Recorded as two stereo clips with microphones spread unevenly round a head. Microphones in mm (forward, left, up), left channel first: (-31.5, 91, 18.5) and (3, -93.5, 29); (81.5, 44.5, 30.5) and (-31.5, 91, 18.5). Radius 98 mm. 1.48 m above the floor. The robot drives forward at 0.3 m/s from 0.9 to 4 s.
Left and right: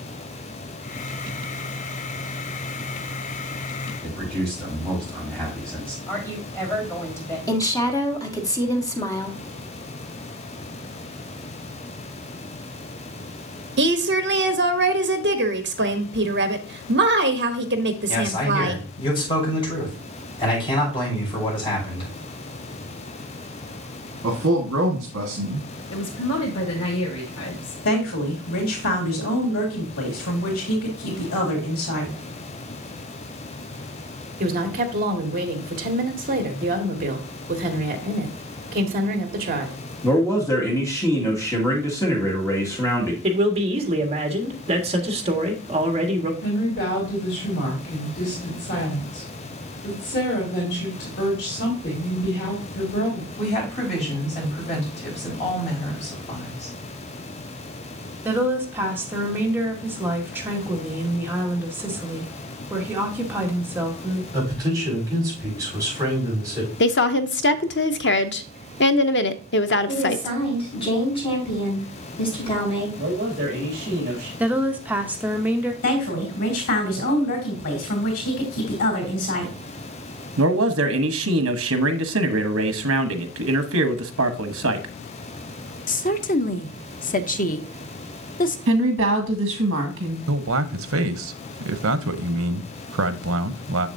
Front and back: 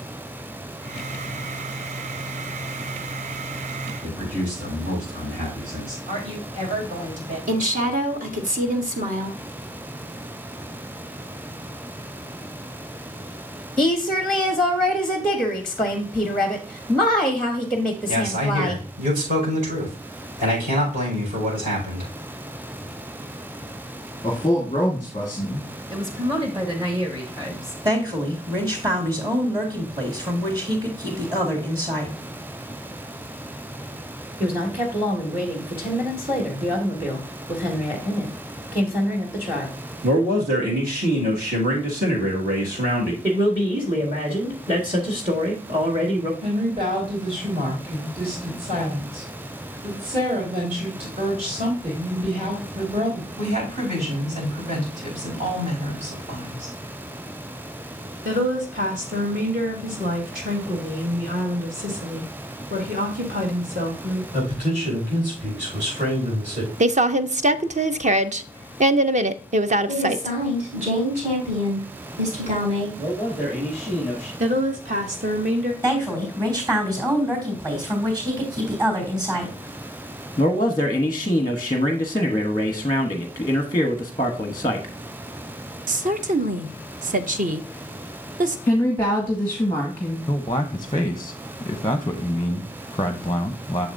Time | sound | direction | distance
4.0 | a man speaking | 170° right | 5 m
6.1 | a woman speaking | 175° left | 4 m
7.5 | a woman speaking | 175° left | 1.4 m
13.8 | a woman speaking | 110° right | 0.9 m
18.1 | a man speaking | 165° left | 5 m
24.2 | a man speaking | 95° right | 1.5 m
25.9 | a woman speaking | 110° left | 1.6 m
27.9 | a woman speaking | 110° left | 2.5 m
34.4 | a woman speaking | 125° right | 1.8 m
40.0 | a man speaking | 175° left | 1.9 m
43.2 | a man speaking | 140° right | 1.6 m
46.4 | a woman speaking | 130° left | 3.5 m
53.4 | a woman speaking | 155° left | 4.5 m
58.2 | a woman speaking | 160° right | 1.8 m
64.3 | a man speaking | 150° right | 5.5 m
66.8 | a woman speaking | 130° left | 0.6 m
69.9 | a woman speaking | 160° left | 5.5 m
73.0 | a man speaking | 125° right | 2.5 m
74.4 | a woman speaking | 160° right | 0.8 m
75.8 | a woman speaking | 100° left | 3 m
80.4 | a man speaking | 90° right | 0.9 m
85.9 | a woman speaking | 150° left | 0.7 m
88.7 | a woman speaking | 100° right | 1.6 m
90.3 | a man speaking | 90° right | 0.7 m